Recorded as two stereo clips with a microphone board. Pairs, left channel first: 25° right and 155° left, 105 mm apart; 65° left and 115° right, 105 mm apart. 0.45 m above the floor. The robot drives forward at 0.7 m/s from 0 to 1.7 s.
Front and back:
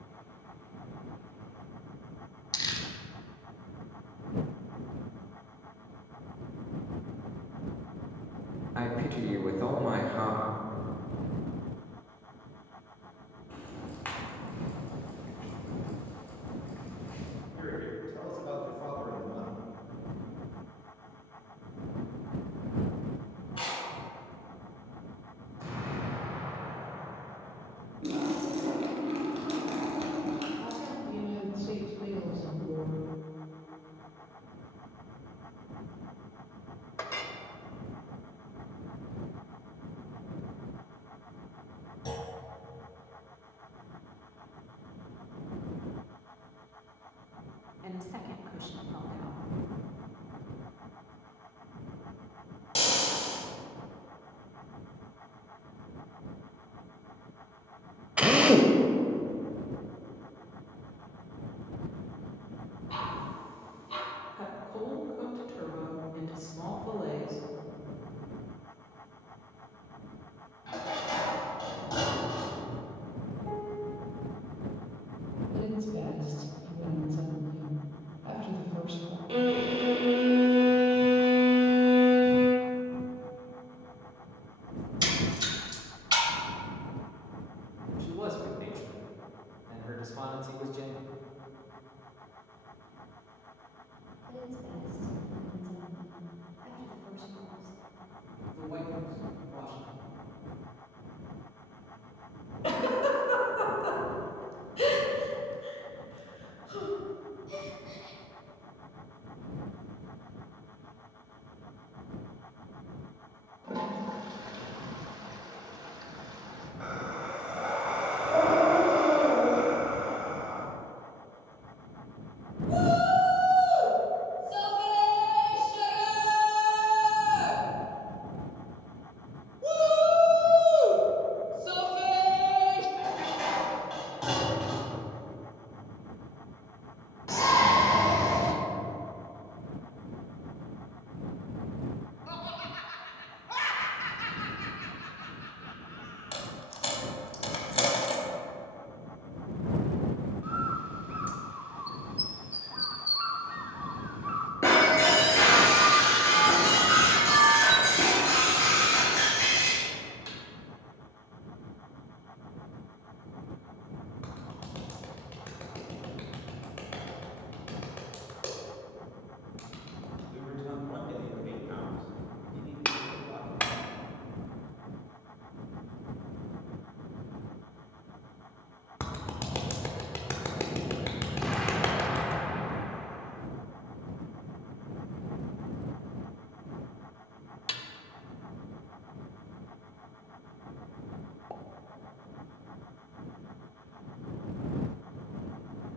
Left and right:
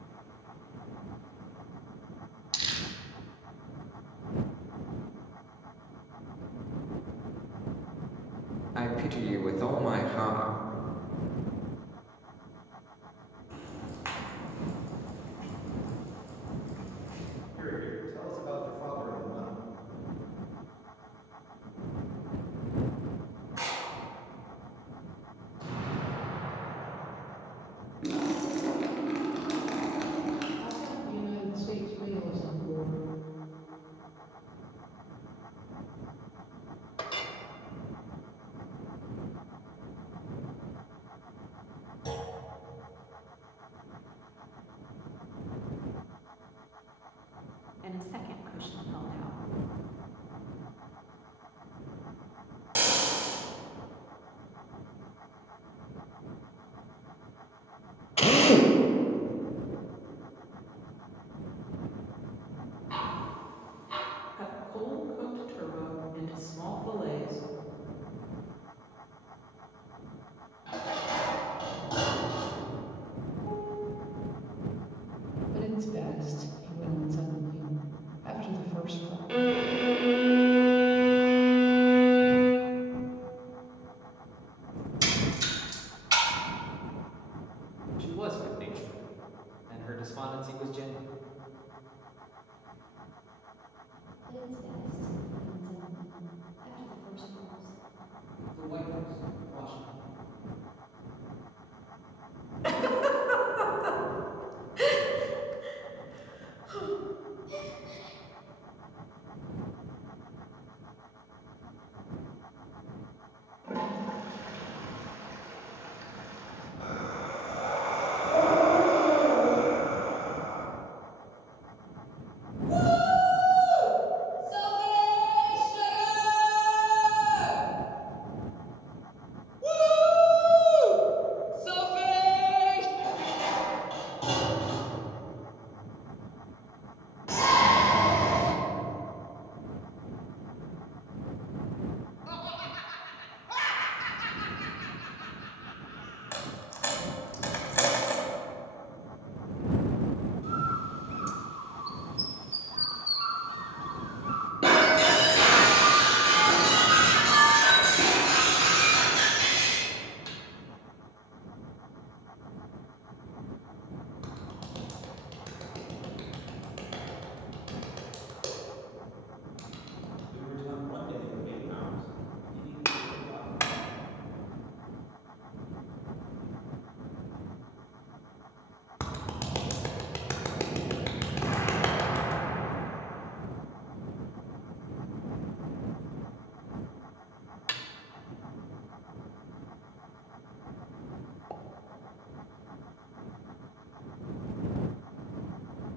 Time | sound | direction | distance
2.5 | crumpling | 75° right | 1.0 m
8.8 | a man speaking | 160° left | 0.9 m
13.5 | ticking | 75° right | 1.4 m
17.5 | a man speaking | 20° left | 2.5 m
23.6 | tearing paper | 55° right | 2 m
25.6 | an explosion | 145° right | 2 m
28.0 | a splash | 160° left | 1.5 m
30.6 | a woman speaking | 105° left | 1.2 m
37.0 | a clink | 40° left | 0.7 m
42.0 | a clunk | 25° left | 1.3 m
47.8 | a woman speaking | 165° right | 0.8 m
52.8 | frying | 40° right | 1.1 m
58.2 | a drill | 80° left | 0.7 m
62.9 | ticking | 10° right | 2.5 m
64.4 | a woman speaking | 15° left | 1.2 m
70.7 | dishes clattering | 25° left | 1.5 m
73.4 | a piano | 50° left | 0.6 m
75.5 | a woman speaking | 160° left | 1.6 m
79.3 | a violin | 165° left | 0.8 m
84.8 | a splash | 160° right | 1.4 m
88.0 | a man speaking | 175° left | 1.0 m
94.3 | a woman speaking | 95° left | 2.5 m
98.5 | a man speaking | 140° right | 3 m
102.6 | a giggle | 25° right | 1.2 m
107.5 | a gasp | 25° left | 2 m
113.6 | a toilet flushing | 170° right | 1.0 m
116.8 | breathing | 80° left | 1.2 m
122.7 | a shout | 10° left | 3 m
129.6 | a shout | 145° left | 1.2 m
133.0 | dishes clattering | 70° left | 2 m
137.3 | a shout | 15° left | 1.2 m
142.3 | laughter | 25° left | 1.1 m
146.3 | a dropped coin | straight ahead | 1.0 m
150.4 | a bird | 130° right | 0.9 m
154.6 | breaking glass | 85° right | 3 m
160.3 | a snare drum | 110° left | 1.8 m
164.2 | a clap | 90° right | 1.4 m
170.3 | a man speaking | 125° right | 2.5 m
172.8 | a clap | 35° left | 0.7 m
179.0 | a clap | 20° left | 0.9 m
181.4 | an explosion | 55° left | 0.6 m
187.7 | a snare drum | straight ahead | 0.6 m
191.5 | a pop | 120° left | 0.5 m